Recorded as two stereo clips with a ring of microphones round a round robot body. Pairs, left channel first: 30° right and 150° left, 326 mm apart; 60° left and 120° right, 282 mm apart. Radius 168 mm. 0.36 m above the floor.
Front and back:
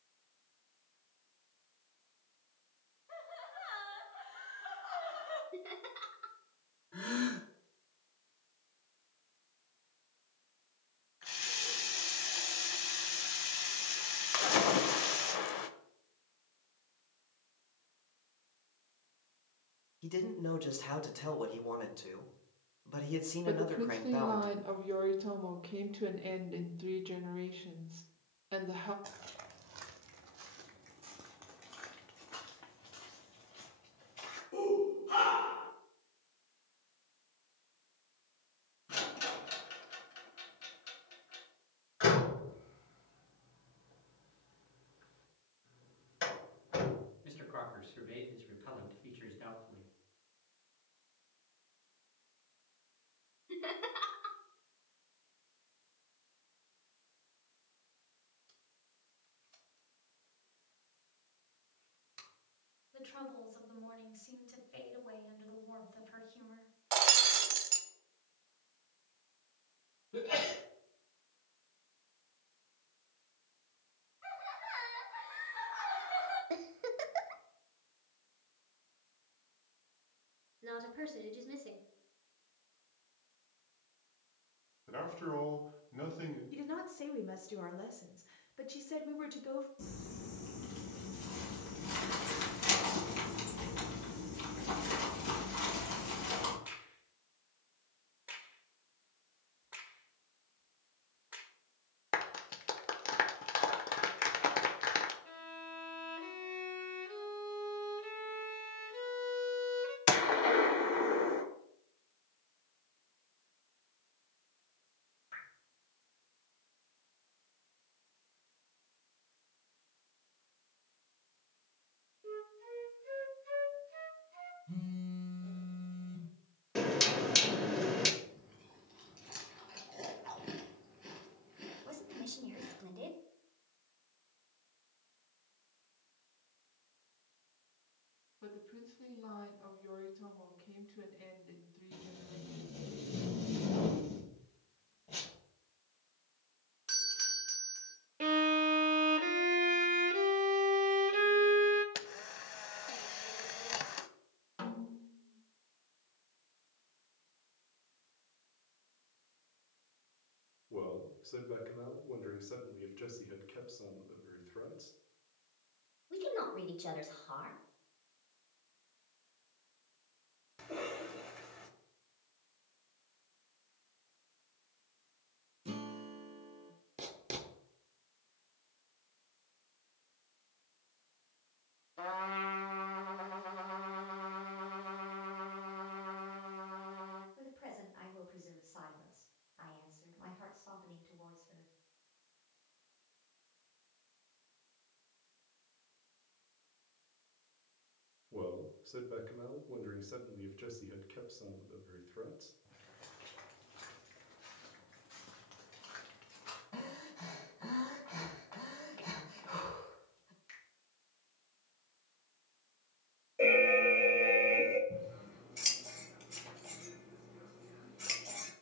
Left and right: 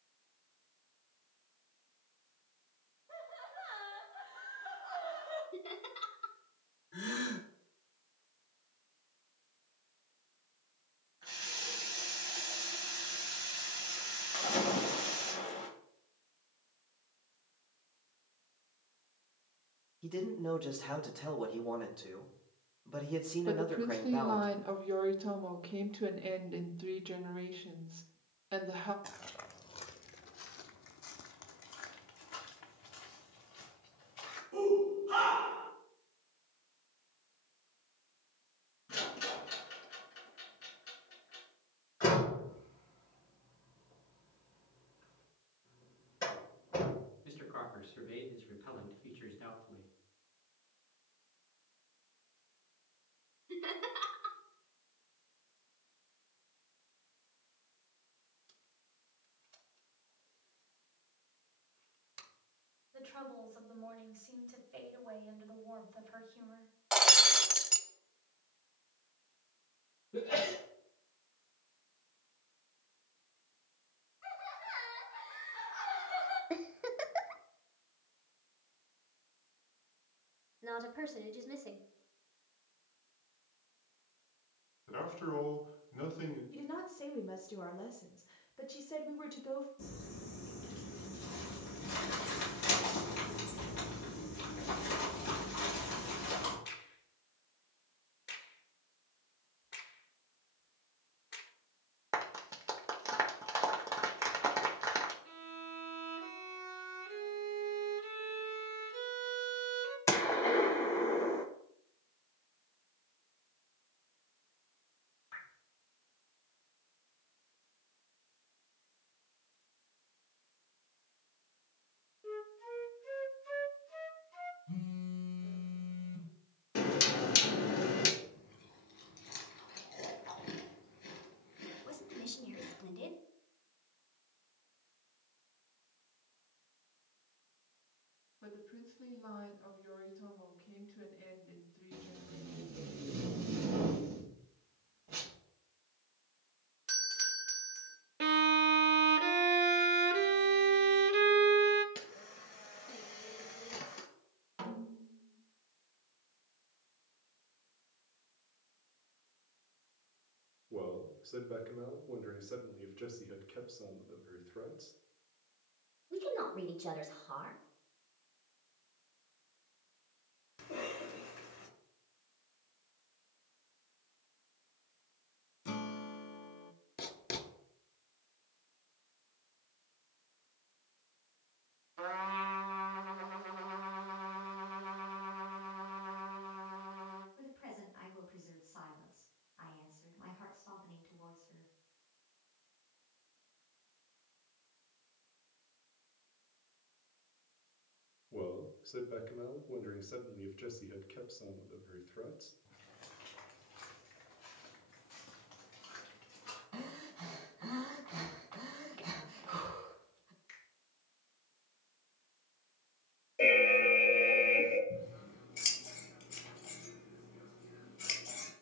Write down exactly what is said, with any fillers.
He didn't know just how to tell what he wanted to, but he had seen But the another crane princely line bound. of Yoritomo came to an end in three generations, and the house Mister Crocker surveyed his repellent features doubtfully. The troubles of the morning seemed to fade away under the warmth of her humor. Not a personage is missing. But after all, nothing... She did not say we must do our lessons, but she said we were to go... Wasn't the missionary splendid? But the princely line of Yoritomo came to an end in three generations. Well, said Bechamel, wondering suddenly if Jessie had kept silent about her threats. We cannot read each other's heart. For the present, I will preserve silence, I answered, my heart softening towards her. Well, said Bechamel, wondering suddenly if Jessie had kept silent about her threats.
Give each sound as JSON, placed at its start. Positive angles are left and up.
{"t": 3.1, "sound": "laughter", "azimuth_deg": -45, "distance_m": 3.0}
{"t": 5.5, "sound": "laughter", "azimuth_deg": 80, "distance_m": 1.2}
{"t": 6.9, "sound": "a gasp", "azimuth_deg": 55, "distance_m": 1.9}
{"t": 11.2, "sound": "a running tap", "azimuth_deg": -45, "distance_m": 1.3}
{"t": 14.3, "sound": "a splash", "azimuth_deg": -5, "distance_m": 0.7}
{"t": 20.0, "sound": "a man speaking", "azimuth_deg": -35, "distance_m": 1.5}
{"t": 23.5, "sound": "a woman speaking", "azimuth_deg": -160, "distance_m": 0.9}
{"t": 29.0, "sound": "footsteps", "azimuth_deg": 155, "distance_m": 0.9}
{"t": 34.5, "sound": "a shout", "azimuth_deg": -85, "distance_m": 2.0}
{"t": 38.9, "sound": "a rattle", "azimuth_deg": 10, "distance_m": 2.5}
{"t": 42.0, "sound": "a door slam", "azimuth_deg": -20, "distance_m": 3.5}
{"t": 47.2, "sound": "a man speaking", "azimuth_deg": 20, "distance_m": 4.0}
{"t": 53.5, "sound": "laughter", "azimuth_deg": -115, "distance_m": 1.7}
{"t": 58.5, "sound": "tape being pulled", "azimuth_deg": -155, "distance_m": 1.7}
{"t": 62.9, "sound": "a woman speaking", "azimuth_deg": -80, "distance_m": 4.0}
{"t": 66.9, "sound": "breaking glass", "azimuth_deg": 150, "distance_m": 0.7}
{"t": 70.1, "sound": "a sneeze", "azimuth_deg": -5, "distance_m": 3.5}
{"t": 74.2, "sound": "laughter", "azimuth_deg": 50, "distance_m": 4.5}
{"t": 76.5, "sound": "a giggle", "azimuth_deg": 155, "distance_m": 0.6}
{"t": 80.6, "sound": "a woman speaking", "azimuth_deg": 165, "distance_m": 1.5}
{"t": 84.9, "sound": "a man speaking", "azimuth_deg": 50, "distance_m": 2.0}
{"t": 86.5, "sound": "a woman speaking", "azimuth_deg": -5, "distance_m": 1.0}
{"t": 89.8, "sound": "crumpling", "azimuth_deg": 20, "distance_m": 4.0}
{"t": 96.7, "sound": "a crack", "azimuth_deg": 70, "distance_m": 1.3}
{"t": 102.1, "sound": "a clap", "azimuth_deg": -55, "distance_m": 0.9}
{"t": 105.2, "sound": "a violin", "azimuth_deg": -115, "distance_m": 1.6}
{"t": 110.1, "sound": "a gunshot", "azimuth_deg": -15, "distance_m": 1.1}
{"t": 115.3, "sound": "dripping", "azimuth_deg": 30, "distance_m": 4.5}
{"t": 122.2, "sound": "a flute", "azimuth_deg": 145, "distance_m": 0.8}
{"t": 124.7, "sound": "a phone buzzing", "azimuth_deg": 45, "distance_m": 4.0}
{"t": 126.8, "sound": "knocking", "azimuth_deg": 60, "distance_m": 1.0}
{"t": 128.2, "sound": "chewing", "azimuth_deg": 65, "distance_m": 2.5}
{"t": 131.8, "sound": "a woman speaking", "azimuth_deg": 70, "distance_m": 1.6}
{"t": 138.4, "sound": "a woman speaking", "azimuth_deg": 10, "distance_m": 3.0}
{"t": 141.9, "sound": "tape being pulled", "azimuth_deg": -100, "distance_m": 2.0}
{"t": 146.9, "sound": "a doorbell", "azimuth_deg": -160, "distance_m": 1.9}
{"t": 148.2, "sound": "a violin", "azimuth_deg": -155, "distance_m": 0.6}
{"t": 151.9, "sound": "a camera shutter", "azimuth_deg": -10, "distance_m": 0.6}
{"t": 154.6, "sound": "a snare drum", "azimuth_deg": -105, "distance_m": 2.5}
{"t": 160.7, "sound": "a man speaking", "azimuth_deg": -65, "distance_m": 3.0}
{"t": 166.1, "sound": "a woman speaking", "azimuth_deg": -55, "distance_m": 2.5}
{"t": 170.6, "sound": "a cough", "azimuth_deg": 60, "distance_m": 1.9}
{"t": 175.7, "sound": "a guitar", "azimuth_deg": 75, "distance_m": 0.8}
{"t": 177.0, "sound": "writing", "azimuth_deg": 95, "distance_m": 0.8}
{"t": 182.0, "sound": "a trumpet", "azimuth_deg": -105, "distance_m": 1.3}
{"t": 187.4, "sound": "a woman speaking", "azimuth_deg": 50, "distance_m": 2.5}
{"t": 198.3, "sound": "a man speaking", "azimuth_deg": 90, "distance_m": 1.5}
{"t": 202.7, "sound": "footsteps", "azimuth_deg": 60, "distance_m": 2.5}
{"t": 206.7, "sound": "breathing", "azimuth_deg": -110, "distance_m": 3.0}
{"t": 210.5, "sound": "a finger snap", "azimuth_deg": 20, "distance_m": 3.0}
{"t": 213.4, "sound": "an alarm", "azimuth_deg": 75, "distance_m": 1.0}
{"t": 214.9, "sound": "scissors", "azimuth_deg": 60, "distance_m": 3.0}